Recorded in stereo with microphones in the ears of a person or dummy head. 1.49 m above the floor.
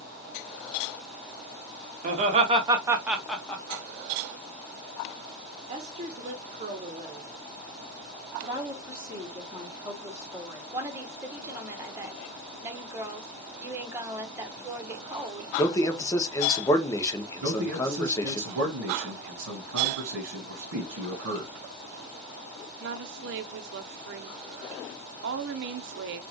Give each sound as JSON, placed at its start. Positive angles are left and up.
{"t": 2.0, "sound": "laughter", "side_deg": -40, "distance_m": 1.2}
{"t": 5.7, "sound": "a woman speaking", "side_deg": -40, "distance_m": 1.0}
{"t": 8.4, "sound": "a woman speaking", "side_deg": -10, "distance_m": 1.2}
{"t": 10.7, "sound": "a woman speaking", "side_deg": -15, "distance_m": 1.2}
{"t": 15.6, "sound": "a man speaking", "side_deg": 20, "distance_m": 0.8}
{"t": 17.4, "sound": "a man speaking", "side_deg": -80, "distance_m": 1.3}
{"t": 22.8, "sound": "a woman speaking", "side_deg": -65, "distance_m": 0.8}